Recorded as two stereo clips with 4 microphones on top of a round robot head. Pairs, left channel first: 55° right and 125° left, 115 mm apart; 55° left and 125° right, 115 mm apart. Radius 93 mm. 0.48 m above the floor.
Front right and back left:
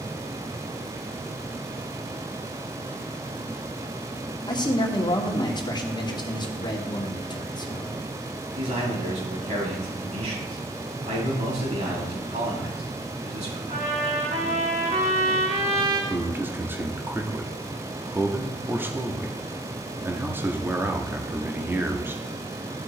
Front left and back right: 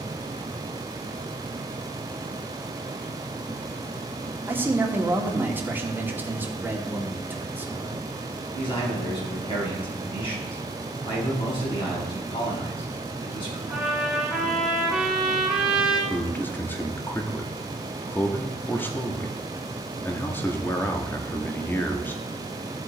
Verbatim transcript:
I see nothing wrong with my expression of interest in this red woman in turns. These islanders were carried into the Venetians. I put most of the islands were colonized. Food is consumed quickly, clothing or slowly, and houses wear out after many years.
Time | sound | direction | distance
4.5 | a man speaking | 60° right | 1.6 m
8.5 | a man speaking | 100° left | 5 m
13.7 | a trumpet | 150° left | 3.5 m
16.1 | a man speaking | 90° left | 1.0 m